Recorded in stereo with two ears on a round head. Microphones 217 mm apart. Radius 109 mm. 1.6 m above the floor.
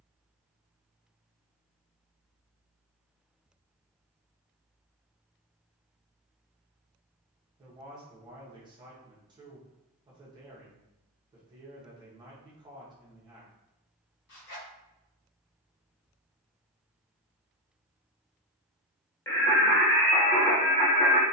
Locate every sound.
7.6 s a man speaking: 20° right (ahead or behind), 1.0 m
14.3 s a zipper: 50° left (ahead or behind), 1.1 m
19.3 s singing: 10° left (ahead or behind), 0.7 m